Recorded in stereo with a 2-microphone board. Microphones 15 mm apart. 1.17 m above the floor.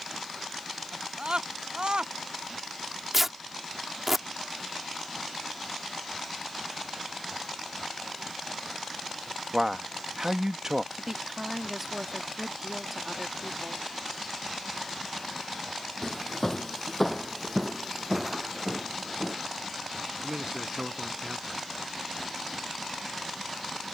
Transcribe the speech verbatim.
Why? How you talk? To be kind is worth a good deal to other people. I'm going to show up on campus.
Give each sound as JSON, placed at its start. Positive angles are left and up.
{"t": 0.9, "sound": "a scream", "side_deg": -65}
{"t": 3.1, "sound": "tearing paper", "side_deg": -20}
{"t": 9.5, "sound": "a man speaking", "side_deg": -30}
{"t": 10.9, "sound": "a woman speaking", "side_deg": -20}
{"t": 16.0, "sound": "footsteps", "side_deg": 40}
{"t": 20.2, "sound": "a man speaking", "side_deg": -45}